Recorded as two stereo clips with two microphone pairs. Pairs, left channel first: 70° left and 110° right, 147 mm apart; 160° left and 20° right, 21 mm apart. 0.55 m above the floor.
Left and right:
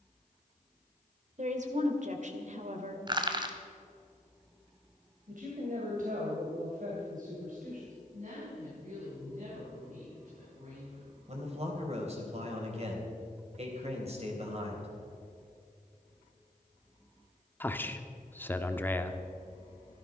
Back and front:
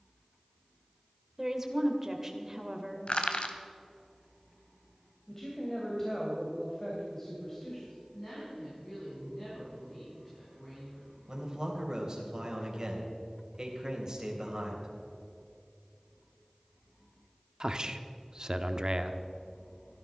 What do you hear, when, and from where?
1.4 s a woman speaking: 80° right, 2 m
3.1 s crushing: 165° right, 1.3 m
5.3 s a woman speaking: 125° right, 3 m
8.1 s a woman speaking: 145° right, 4.5 m
11.3 s a man speaking: 70° right, 3.5 m
17.6 s a man speaking: 5° left, 1.0 m